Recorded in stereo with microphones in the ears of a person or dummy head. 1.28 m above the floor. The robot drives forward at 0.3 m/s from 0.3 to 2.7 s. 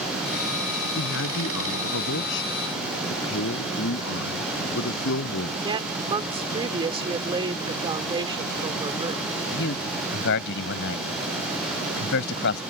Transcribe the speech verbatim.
Ja, die andere was. Here we are for the film room. Yet, months previous, he had laid the foundation for her room. Here, guard duty one night. He burst across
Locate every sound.
0.9 s a man speaking: 75° left (ahead or behind); by 5.5 s 80° left
5.6 s a woman speaking: 30° right (ahead or behind)
9.5 s a man speaking: 70° left (ahead or behind)